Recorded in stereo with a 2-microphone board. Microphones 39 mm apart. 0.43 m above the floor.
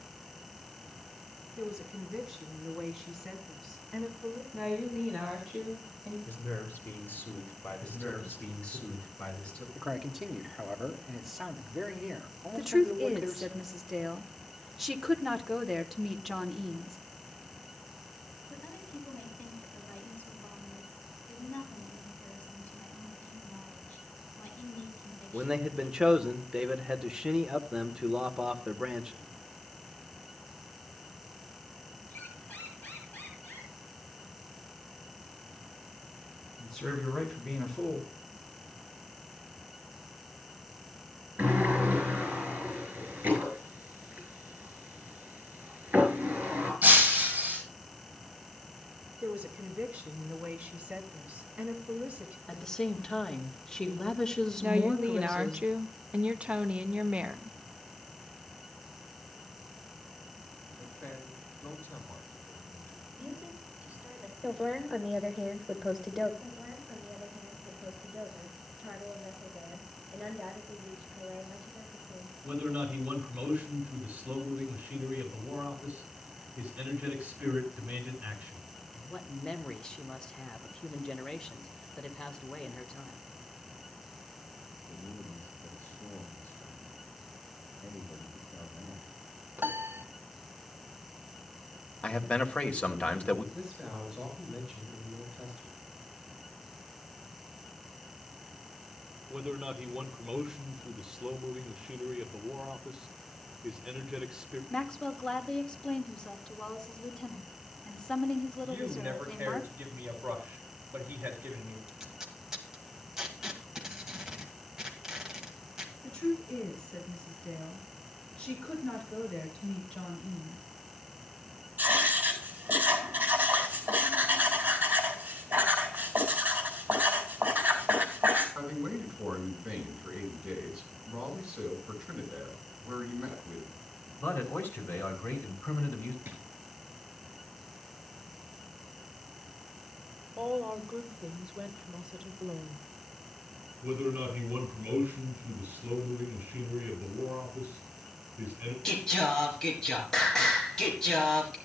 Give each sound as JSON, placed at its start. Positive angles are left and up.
{"t": 1.6, "sound": "a woman speaking", "side_deg": -10, "distance_m": 3.5}
{"t": 4.5, "sound": "a woman speaking", "side_deg": 5, "distance_m": 4.0}
{"t": 6.3, "sound": "a man speaking", "side_deg": 60, "distance_m": 3.5}
{"t": 7.8, "sound": "a man speaking", "side_deg": 30, "distance_m": 4.5}
{"t": 9.8, "sound": "a man speaking", "side_deg": 0, "distance_m": 1.1}
{"t": 12.6, "sound": "a woman speaking", "side_deg": 0, "distance_m": 1.0}
{"t": 18.5, "sound": "a woman speaking", "side_deg": 40, "distance_m": 6.5}
{"t": 25.3, "sound": "a man speaking", "side_deg": -15, "distance_m": 1.1}
{"t": 32.1, "sound": "a squeak", "side_deg": 50, "distance_m": 6.5}
{"t": 36.6, "sound": "a man speaking", "side_deg": 5, "distance_m": 3.5}
{"t": 41.4, "sound": "a sliding door", "side_deg": -45, "distance_m": 7.5}
{"t": 46.8, "sound": "breaking glass", "side_deg": -40, "distance_m": 7.0}
{"t": 49.2, "sound": "a woman speaking", "side_deg": -30, "distance_m": 2.0}
{"t": 52.5, "sound": "a woman speaking", "side_deg": 15, "distance_m": 1.4}
{"t": 54.6, "sound": "a woman speaking", "side_deg": -30, "distance_m": 0.8}
{"t": 60.8, "sound": "a man speaking", "side_deg": 45, "distance_m": 4.5}
{"t": 63.1, "sound": "a woman speaking", "side_deg": -40, "distance_m": 3.0}
{"t": 64.4, "sound": "a woman speaking", "side_deg": 0, "distance_m": 1.4}
{"t": 66.4, "sound": "a woman speaking", "side_deg": -5, "distance_m": 6.5}
{"t": 72.4, "sound": "a man speaking", "side_deg": -35, "distance_m": 5.0}
{"t": 78.9, "sound": "a man speaking", "side_deg": 20, "distance_m": 1.2}
{"t": 84.9, "sound": "a man speaking", "side_deg": 45, "distance_m": 3.5}
{"t": 89.6, "sound": "a piano", "side_deg": -50, "distance_m": 0.5}
{"t": 92.0, "sound": "a man speaking", "side_deg": 35, "distance_m": 1.4}
{"t": 93.5, "sound": "a man speaking", "side_deg": -10, "distance_m": 3.5}
{"t": 99.3, "sound": "a man speaking", "side_deg": -15, "distance_m": 1.0}
{"t": 104.7, "sound": "a woman speaking", "side_deg": 20, "distance_m": 1.4}
{"t": 108.6, "sound": "a man speaking", "side_deg": -45, "distance_m": 3.0}
{"t": 111.9, "sound": "tape being pulled", "side_deg": -15, "distance_m": 2.0}
{"t": 116.0, "sound": "a woman speaking", "side_deg": 25, "distance_m": 5.5}
{"t": 121.8, "sound": "writing", "side_deg": -45, "distance_m": 4.0}
{"t": 128.6, "sound": "a man speaking", "side_deg": -15, "distance_m": 4.0}
{"t": 134.2, "sound": "a man speaking", "side_deg": 60, "distance_m": 4.5}
{"t": 136.2, "sound": "a drawer", "side_deg": -55, "distance_m": 4.0}
{"t": 140.4, "sound": "a woman speaking", "side_deg": -25, "distance_m": 1.3}
{"t": 143.8, "sound": "a man speaking", "side_deg": -45, "distance_m": 7.5}
{"t": 148.8, "sound": "singing", "side_deg": 15, "distance_m": 3.5}